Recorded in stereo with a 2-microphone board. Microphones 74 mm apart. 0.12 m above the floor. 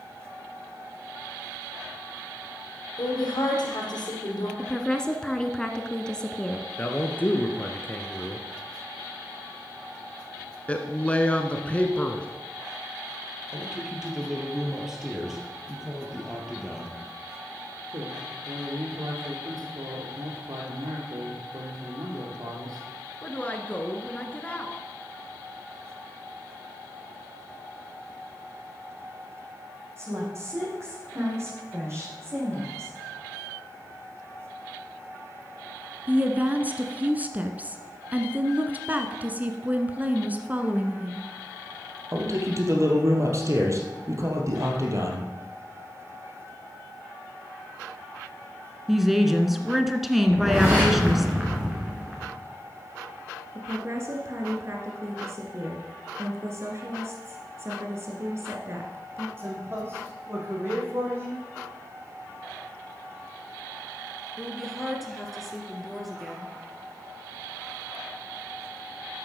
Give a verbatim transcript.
It will be hard to have discipline. The Progressive Party practically disappeared. That won't do, replied the kangaroo. It lay on the paper. I will take you to the little room upstairs. We call it the Octagon. Quick, when the intellectual principle is multiplied numerically according to the number of bottles, where do I go when I get out? Select six nice fresh sandals. He advanced a few steps and then looked back to see if Gwynplaine was following him. I will take you to the little room upstairs. We call it the Octagon. These agents were entertained by abolitionists. The Progressive Party practically disappeared, and the Socialists suffered a severe setback. And post-war career for you? It will be hard to have to sleep indoors again.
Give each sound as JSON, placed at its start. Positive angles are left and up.
{"t": 3.0, "sound": "a woman speaking", "side_deg": 75, "distance_m": 5.0}
{"t": 4.6, "sound": "a woman speaking", "side_deg": 10, "distance_m": 1.2}
{"t": 6.8, "sound": "a man speaking", "side_deg": 25, "distance_m": 1.6}
{"t": 10.7, "sound": "a woman speaking", "side_deg": 20, "distance_m": 1.2}
{"t": 13.5, "sound": "a man speaking", "side_deg": -5, "distance_m": 3.5}
{"t": 17.9, "sound": "a man speaking", "side_deg": -55, "distance_m": 4.5}
{"t": 23.2, "sound": "a woman speaking", "side_deg": 20, "distance_m": 1.4}
{"t": 30.0, "sound": "a woman speaking", "side_deg": -40, "distance_m": 6.0}
{"t": 36.1, "sound": "a woman speaking", "side_deg": -20, "distance_m": 1.2}
{"t": 42.1, "sound": "a man speaking", "side_deg": -45, "distance_m": 3.0}
{"t": 48.9, "sound": "a woman speaking", "side_deg": -5, "distance_m": 1.4}
{"t": 50.3, "sound": "a whoosh", "side_deg": -15, "distance_m": 3.5}
{"t": 53.5, "sound": "a woman speaking", "side_deg": -40, "distance_m": 2.0}
{"t": 59.4, "sound": "a man speaking", "side_deg": -35, "distance_m": 5.5}
{"t": 64.4, "sound": "a woman speaking", "side_deg": 0, "distance_m": 2.5}